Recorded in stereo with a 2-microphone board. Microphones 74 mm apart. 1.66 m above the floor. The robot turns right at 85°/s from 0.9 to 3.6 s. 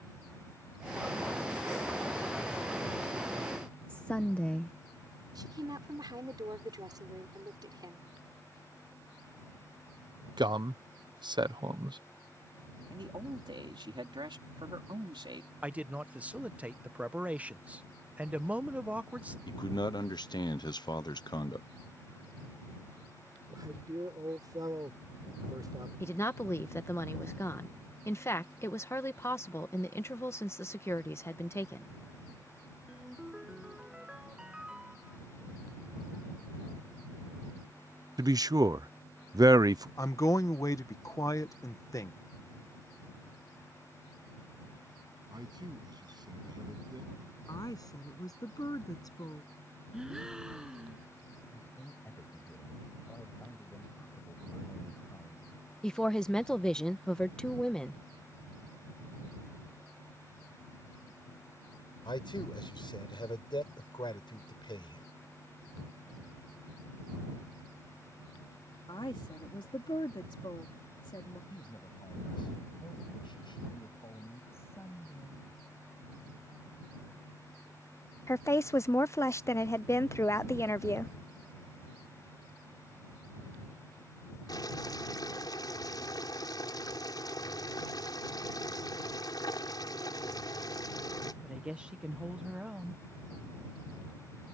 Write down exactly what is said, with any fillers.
Sunday. She came out from behind the door of the dressing room and looked at him. Gum, said Holmes. In the old days, she had dressed for her own sake. I did not facilitate the preparations, and a moment of awkward... He could not understand his father's conduct. My dear old fellow, burst out. He did not believe that the money was gone. In fact, it was hardly possible in the interval since the securities had been taken. To be sure, very... F I'm going away to be quiet and think. I too said that it did. I said it was the bird that spoke. Before his mental vision hovered two women. I too, as you said, have a debt of gratitude to pay him. I said it was the bird that spoke, said Mahmoud. Her face was more flushed than it had been throughout the interview. But I guess she can hold her own.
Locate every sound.
3.9 s a woman speaking: 15° left (ahead or behind)
5.3 s a woman speaking: 60° right (ahead or behind)
10.4 s a man speaking: 70° right (ahead or behind)
12.9 s a man speaking: 90° right
15.6 s a man speaking: 20° right (ahead or behind)
19.5 s a man speaking: 60° left (ahead or behind)
23.5 s a man speaking: 55° right (ahead or behind)
26.0 s a woman speaking: 35° left (ahead or behind)
32.9 s a ringtone: 10° right (ahead or behind)
38.2 s a man speaking: 55° right (ahead or behind)
40.0 s a man speaking: 45° left (ahead or behind)
45.3 s a man speaking: 60° right (ahead or behind)
47.5 s a woman speaking: 50° left (ahead or behind)
49.9 s a gasp: 5° right (ahead or behind)
51.5 s a man speaking: 30° left (ahead or behind)
55.8 s a woman speaking: 10° left (ahead or behind)
62.0 s a man speaking: 85° left
68.9 s a woman speaking: 80° left
71.5 s a man speaking: 85° left
74.5 s a woman speaking: 30° left (ahead or behind)
78.3 s a woman speaking: 40° left (ahead or behind)
84.5 s boiling: 55° left (ahead or behind)
91.4 s a woman speaking: 15° right (ahead or behind)